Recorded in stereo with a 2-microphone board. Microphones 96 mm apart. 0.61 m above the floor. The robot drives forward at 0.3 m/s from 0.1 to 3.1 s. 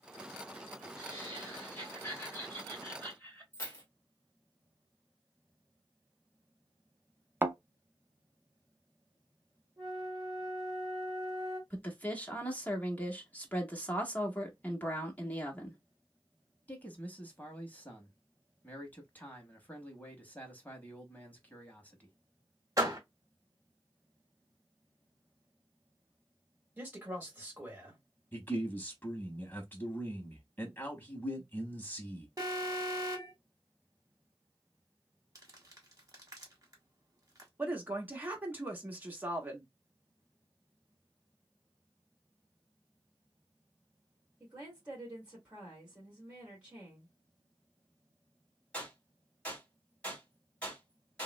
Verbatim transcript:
Put the fish on a serving dish, spread the sauce over it, and brown in the oven. Dick is Missus Farley's son. Mary took time in a friendly way to satisfy the old man's curiosity. Just across the square. It gave a spring after the ring, and out he went in the sea. What is going to happen to us, Mister Salvin? He glanced at it in surprise, and his manner changed.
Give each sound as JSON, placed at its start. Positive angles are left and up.
{"t": 1.0, "sound": "laughter", "side_deg": 25, "distance_m": 1.7}
{"t": 3.5, "sound": "keys jangling", "side_deg": 25, "distance_m": 1.3}
{"t": 7.4, "sound": "a thud", "side_deg": -20, "distance_m": 0.5}
{"t": 9.8, "sound": "a flute", "side_deg": -45, "distance_m": 1.0}
{"t": 11.7, "sound": "a woman speaking", "side_deg": 15, "distance_m": 1.0}
{"t": 16.7, "sound": "a man speaking", "side_deg": 15, "distance_m": 0.8}
{"t": 22.8, "sound": "a door slam", "side_deg": -35, "distance_m": 1.0}
{"t": 26.8, "sound": "a man speaking", "side_deg": -20, "distance_m": 1.6}
{"t": 28.3, "sound": "a man speaking", "side_deg": 25, "distance_m": 0.8}
{"t": 32.4, "sound": "an alarm", "side_deg": -40, "distance_m": 1.1}
{"t": 35.4, "sound": "crumpling", "side_deg": -35, "distance_m": 1.3}
{"t": 37.6, "sound": "a woman speaking", "side_deg": -20, "distance_m": 1.1}
{"t": 44.4, "sound": "a woman speaking", "side_deg": -10, "distance_m": 1.7}
{"t": 48.7, "sound": "a gunshot", "side_deg": 15, "distance_m": 2.5}